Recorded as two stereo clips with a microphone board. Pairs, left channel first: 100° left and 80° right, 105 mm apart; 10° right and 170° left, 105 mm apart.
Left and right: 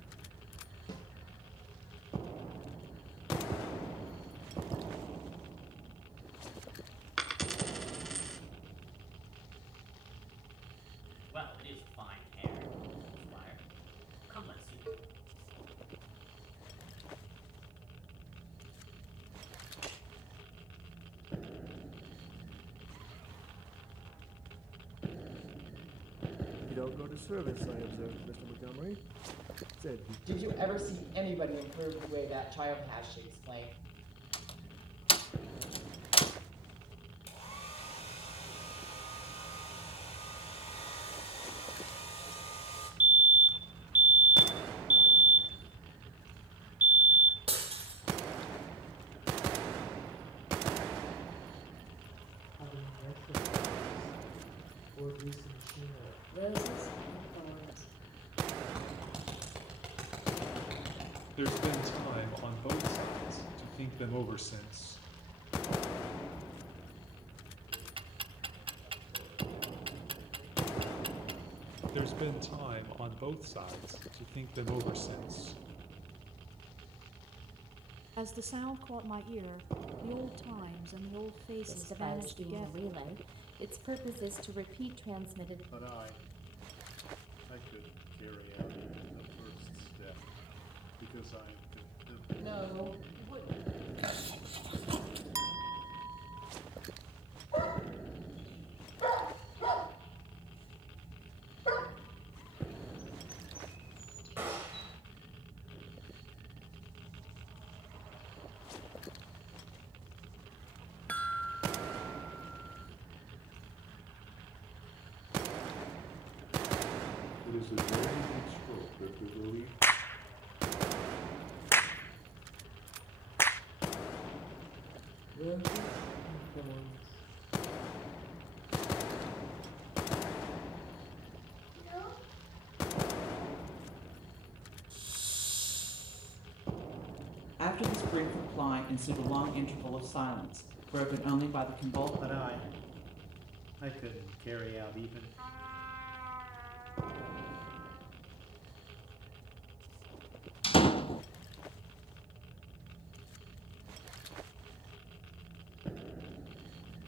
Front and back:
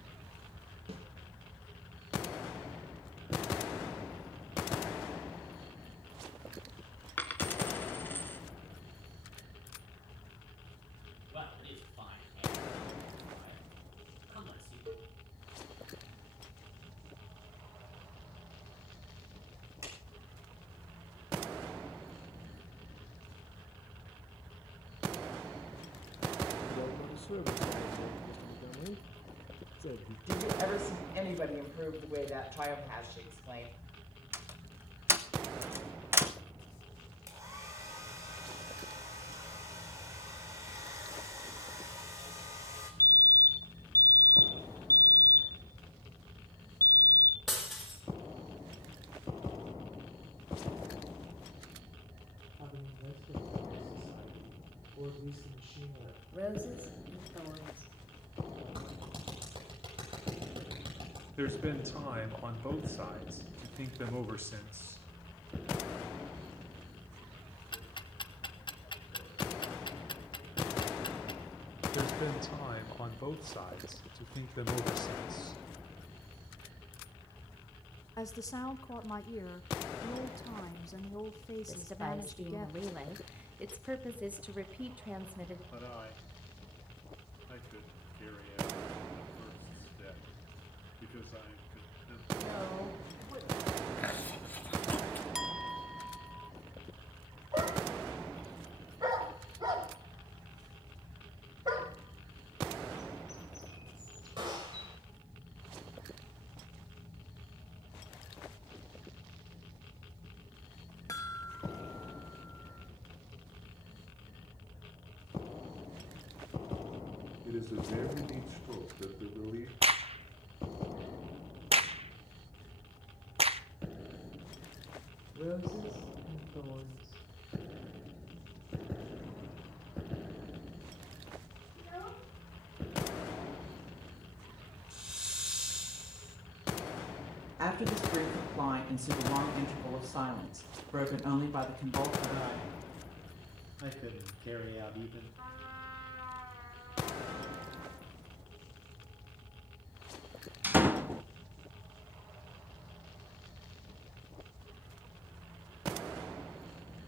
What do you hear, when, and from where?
0.9 s a snare drum: 145° left, 3 m
7.2 s a dropped coin: 20° left, 1.7 m
11.3 s a man speaking: straight behind, 10 m
14.9 s a cowbell: 160° right, 5 m
19.8 s a clap: 110° left, 7.5 m
26.7 s a man speaking: 10° right, 1.5 m
30.3 s a woman speaking: 125° right, 7 m
34.3 s a door slam: 110° left, 1.0 m
37.3 s a hair dryer: 110° left, 4 m
43.0 s a fire alarm: 30° right, 0.5 m
47.5 s breaking glass: 100° right, 7 m
52.6 s a woman speaking: 150° left, 4.5 m
56.3 s a woman speaking: 95° left, 3.5 m
58.8 s a clap: 160° right, 8 m
61.4 s a man speaking: 105° left, 3 m
67.7 s ticking: 50° right, 1.1 m
71.9 s a man speaking: 60° right, 1.9 m
78.2 s a woman speaking: 65° right, 2.0 m
81.7 s a woman speaking: 115° right, 2.5 m
85.7 s a man speaking: 60° left, 3.5 m
92.4 s a woman speaking: 120° right, 7 m
94.0 s chewing: 80° right, 1.9 m
95.3 s a clink: 110° right, 0.5 m
97.5 s a dog barking: 120° left, 4 m
104.4 s a gunshot: 150° right, 5.5 m
111.1 s a chime: 30° left, 1.2 m
117.4 s a man speaking: 110° left, 4 m
119.8 s a crack: 165° left, 0.7 m
125.3 s a woman speaking: 85° left, 3.5 m
131.8 s a child speaking: 50° left, 3.5 m
134.9 s a hiss: 110° right, 2.5 m
137.6 s a woman speaking: 115° left, 3.5 m
142.2 s a man speaking: 145° right, 3.5 m
145.4 s a trumpet: 145° right, 4 m
150.6 s a door slam: 100° left, 0.7 m